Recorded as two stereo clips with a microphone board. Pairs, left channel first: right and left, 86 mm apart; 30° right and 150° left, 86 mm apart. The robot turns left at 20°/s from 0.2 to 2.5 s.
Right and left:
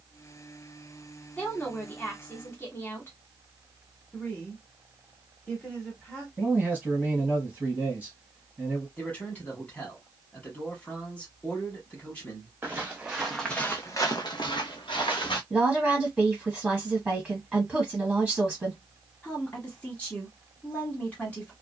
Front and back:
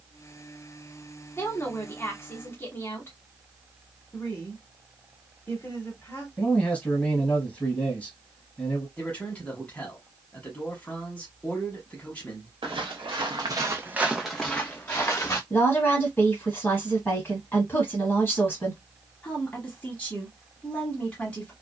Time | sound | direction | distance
1.4 | a woman speaking | 45° right | 1.3 m
4.1 | a woman speaking | 30° right | 1.0 m
6.4 | a man speaking | 30° left | 1.1 m
9.0 | a man speaking | 70° right | 1.0 m
12.6 | footsteps | 160° left | 1.0 m
15.5 | a woman speaking | 5° left | 1.2 m
19.2 | a woman speaking | 75° right | 1.2 m